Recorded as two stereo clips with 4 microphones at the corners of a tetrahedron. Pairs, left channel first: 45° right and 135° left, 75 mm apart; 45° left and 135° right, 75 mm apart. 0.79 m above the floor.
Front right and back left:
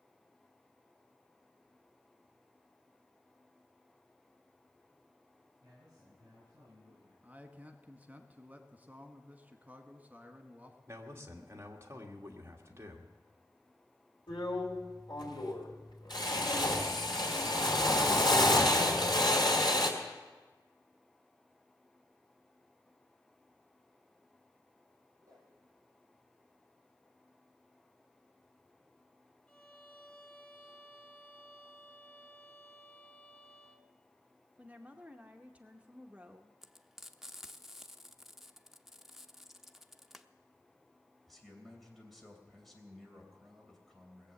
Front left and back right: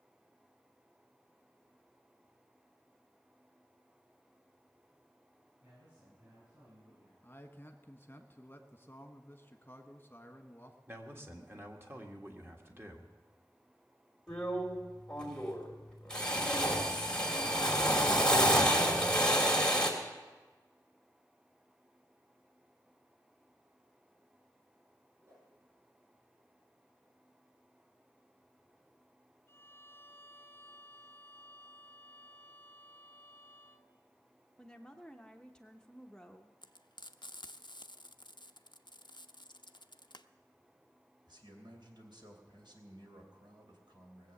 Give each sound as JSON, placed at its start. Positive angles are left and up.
{"t": 5.6, "sound": "a man speaking", "azimuth_deg": -175, "distance_m": 8.5}
{"t": 7.2, "sound": "a man speaking", "azimuth_deg": 85, "distance_m": 1.2}
{"t": 10.9, "sound": "a man speaking", "azimuth_deg": 180, "distance_m": 1.7}
{"t": 14.3, "sound": "a drill", "azimuth_deg": -35, "distance_m": 2.5}
{"t": 25.2, "sound": "a whoosh", "azimuth_deg": 170, "distance_m": 9.5}
{"t": 29.5, "sound": "a violin", "azimuth_deg": 30, "distance_m": 0.9}
{"t": 34.6, "sound": "a woman speaking", "azimuth_deg": 110, "distance_m": 0.9}
{"t": 36.6, "sound": "frying", "azimuth_deg": 50, "distance_m": 0.5}
{"t": 41.3, "sound": "a man speaking", "azimuth_deg": -130, "distance_m": 3.0}